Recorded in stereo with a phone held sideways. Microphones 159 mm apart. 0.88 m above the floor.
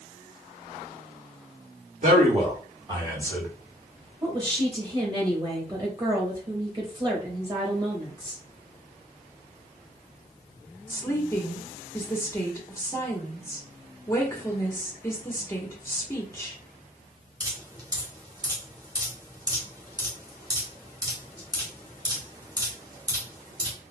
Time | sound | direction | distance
2.0 | a man speaking | 50° right (ahead or behind) | 1.3 m
4.2 | a woman speaking | 30° right (ahead or behind) | 1.4 m
10.9 | a woman speaking | 15° left (ahead or behind) | 1.0 m
17.4 | dripping | 25° right (ahead or behind) | 1.3 m